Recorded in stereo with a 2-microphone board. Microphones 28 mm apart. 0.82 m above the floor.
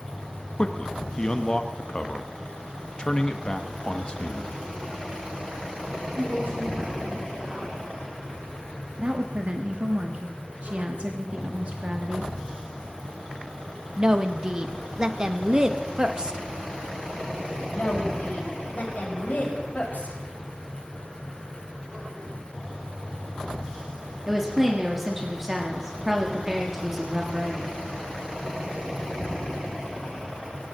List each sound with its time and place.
0.6 s a man speaking: 35° left (ahead or behind), 0.9 m
6.2 s a woman speaking: 80° right, 8 m
9.0 s a woman speaking: 50° right (ahead or behind), 1.2 m
14.0 s a woman speaking: 30° right (ahead or behind), 1.0 m
17.7 s a woman speaking: 80° left, 5 m
24.3 s a woman speaking: 10° right (ahead or behind), 1.6 m